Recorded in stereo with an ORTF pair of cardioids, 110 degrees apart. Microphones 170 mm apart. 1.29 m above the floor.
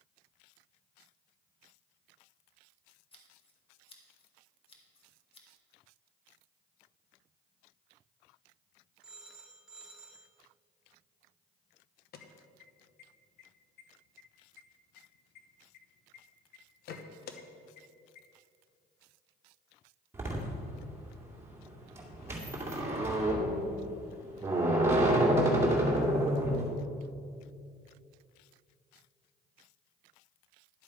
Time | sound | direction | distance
3.1 | scissors | 30° left | 1.6 m
9.0 | a phone ringing | 5° right | 1.8 m
12.1 | an alarm | 65° left | 1.0 m
20.1 | a door slam | 15° right | 2 m